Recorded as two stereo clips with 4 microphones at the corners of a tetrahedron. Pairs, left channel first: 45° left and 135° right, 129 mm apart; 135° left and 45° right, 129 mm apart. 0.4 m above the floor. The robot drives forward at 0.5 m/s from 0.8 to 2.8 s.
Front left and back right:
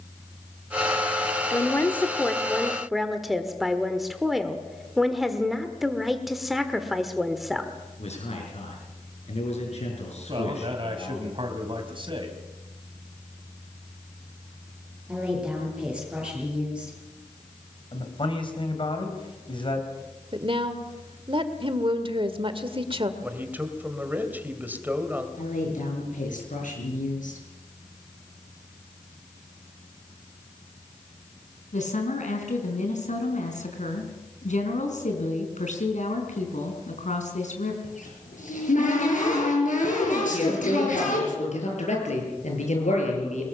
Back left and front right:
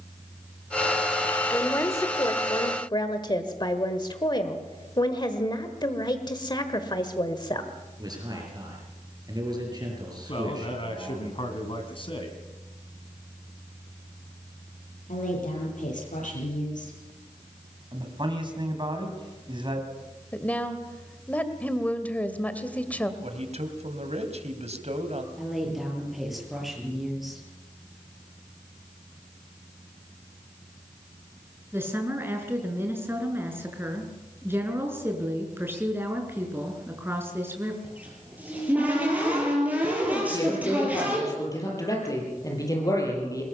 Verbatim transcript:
When one supports one's relatives by one's toil, one has not the right to sacrifice oneself. It was high tide, and there was a gentle swish. Well, that I shouldn't hardly like to say. I laid down the paste brush you used. And the funniest thing about it is that... But now, let him wound her as much as he chose. What he took from the rich, he bestowed on... I laid down the paste brush you used. The summer after the Minnesota Massacre, General Sibley pursued our people across this river. Yes, General Carlos will get up directly and begin worrying me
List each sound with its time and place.
1.5 s a woman speaking: 85° left, 1.2 m; by 7.7 s 140° left, 1.3 m
8.0 s a man speaking: 15° left, 6 m
10.3 s a man speaking: straight behind, 2.5 m
15.1 s a woman speaking: 145° left, 9.5 m
17.9 s a man speaking: straight ahead, 3 m
20.3 s a woman speaking: 150° right, 1.8 m
23.2 s a man speaking: 60° right, 2.5 m
25.4 s a woman speaking: 45° left, 8.5 m
31.7 s a woman speaking: 30° left, 4.5 m
37.8 s a cupboard door: 35° left, 7 m
40.3 s a man speaking: 70° left, 8 m